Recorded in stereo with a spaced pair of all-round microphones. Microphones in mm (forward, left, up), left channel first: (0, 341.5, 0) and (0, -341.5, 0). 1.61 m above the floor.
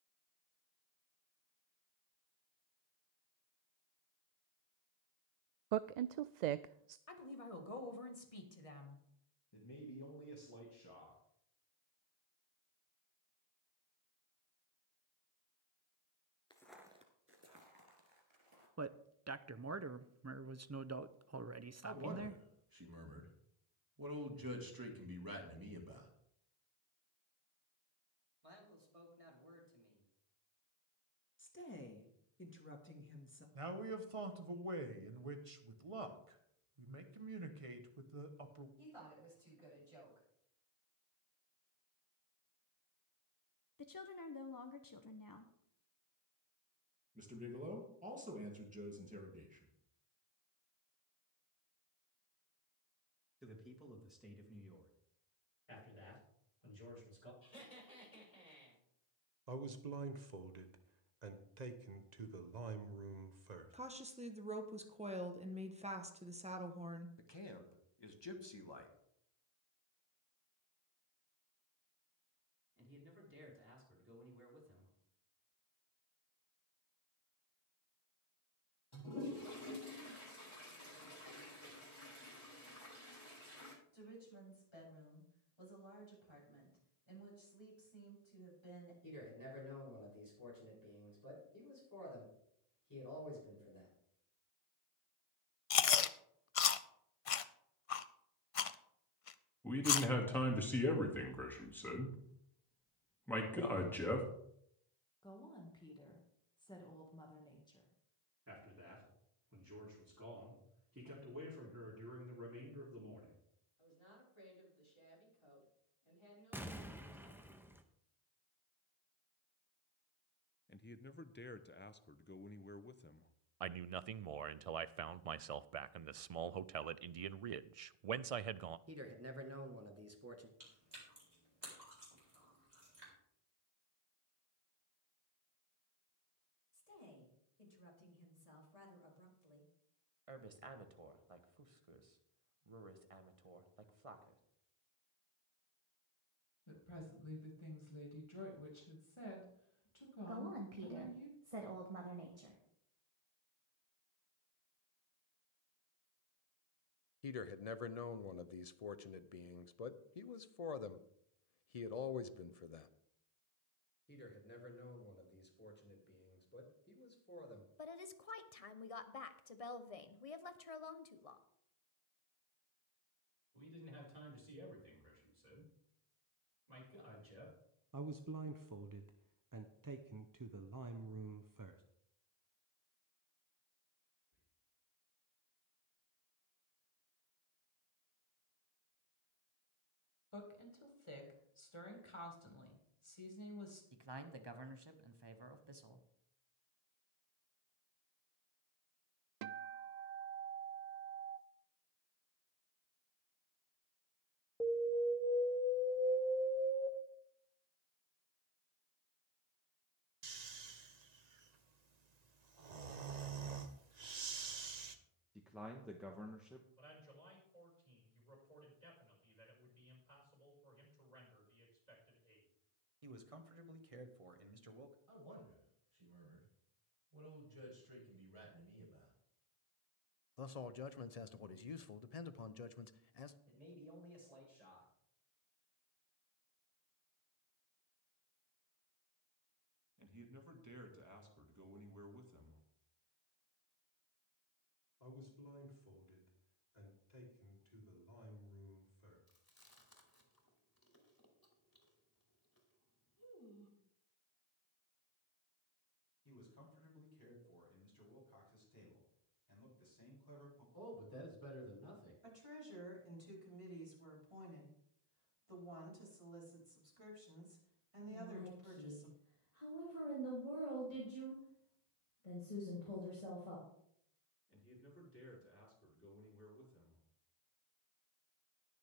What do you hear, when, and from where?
5.7 s a woman speaking: 80° right, 0.5 m
7.1 s a woman speaking: 55° left (ahead or behind), 1.8 m
9.5 s a man speaking: 35° left (ahead or behind), 1.9 m
16.5 s footsteps: 5° left (ahead or behind), 1.6 m; by 18.7 s 50° right (ahead or behind), 2.5 m
18.8 s a man speaking: 25° right (ahead or behind), 0.5 m
21.8 s a man speaking: 30° right (ahead or behind), 2 m
28.4 s a man speaking: 50° right (ahead or behind), 3 m
31.4 s a woman speaking: 15° left (ahead or behind), 2 m
33.5 s a man speaking: 50° right (ahead or behind), 1.2 m
38.8 s a woman speaking: 55° right (ahead or behind), 8 m
43.8 s a woman speaking: 30° left (ahead or behind), 0.7 m
47.1 s a man speaking: 10° right (ahead or behind), 2.5 m
53.4 s a man speaking: centre (ahead or behind), 2.5 m
55.7 s a man speaking: 50° left (ahead or behind), 7 m
57.4 s laughter: 65° left (ahead or behind), 6.5 m
59.5 s a man speaking: 75° right (ahead or behind), 1.2 m
63.7 s a woman speaking: 10° right (ahead or behind), 1.0 m
67.2 s a man speaking: 40° left (ahead or behind), 1.6 m
72.8 s a man speaking: 15° right (ahead or behind), 4 m
78.9 s a toilet flushing: 45° left (ahead or behind), 8.5 m
83.9 s a woman speaking: 40° left (ahead or behind), 8 m
89.0 s a man speaking: 30° left (ahead or behind), 7.5 m
95.7 s chewing: 55° left (ahead or behind), 0.6 m
99.6 s a man speaking: 5° left (ahead or behind), 2.5 m
105.2 s a woman speaking: 5° left (ahead or behind), 1.9 m
108.5 s a man speaking: 20° right (ahead or behind), 3.5 m
113.8 s a woman speaking: 40° left (ahead or behind), 5 m
116.5 s an explosion: 5° right (ahead or behind), 0.8 m
120.7 s a man speaking: 15° left (ahead or behind), 0.6 m
123.6 s a man speaking: 60° right (ahead or behind), 0.5 m
128.9 s a man speaking: 20° right (ahead or behind), 1.6 m
130.6 s chewing: 85° right, 4 m
136.7 s a woman speaking: 60° left (ahead or behind), 3.5 m
140.3 s a woman speaking: 55° right (ahead or behind), 1.2 m
146.7 s a woman speaking: 45° left (ahead or behind), 2.5 m
150.3 s a woman speaking: 55° right (ahead or behind), 1.4 m
157.2 s a man speaking: 60° left (ahead or behind), 0.7 m
164.1 s a man speaking: 15° left (ahead or behind), 2.5 m
167.8 s a woman speaking: 55° left (ahead or behind), 1.0 m
173.5 s a man speaking: 80° right, 5.5 m
177.9 s a man speaking: 30° right (ahead or behind), 0.7 m
184.3 s whispering: 65° left (ahead or behind), 3.5 m
190.3 s a woman speaking: 45° left (ahead or behind), 2.5 m
193.9 s a man speaking: 40° right (ahead or behind), 1.0 m
199.4 s a guitar: 70° right (ahead or behind), 0.5 m
204.6 s an alarm: centre (ahead or behind), 1.5 m
210.2 s snoring: 70° right (ahead or behind), 1.0 m
215.3 s a man speaking: centre (ahead or behind), 1.2 m
216.8 s a man speaking: 75° right (ahead or behind), 5.5 m
223.0 s a man speaking: 55° right (ahead or behind), 1.3 m
225.1 s a man speaking: 50° right (ahead or behind), 8 m
230.4 s a man speaking: 65° left (ahead or behind), 0.8 m
233.5 s a man speaking: 70° right (ahead or behind), 7.5 m
240.0 s a man speaking: 25° right (ahead or behind), 2.0 m
245.0 s a man speaking: 90° left, 3 m
249.3 s chewing: 30° left (ahead or behind), 2.5 m
256.2 s a man speaking: 35° left (ahead or behind), 8 m
260.7 s a man speaking: 30° left (ahead or behind), 6 m
262.2 s a woman speaking: 50° right (ahead or behind), 4.5 m
268.1 s a woman speaking: 65° left (ahead or behind), 3 m
274.5 s a man speaking: 20° left (ahead or behind), 5.5 m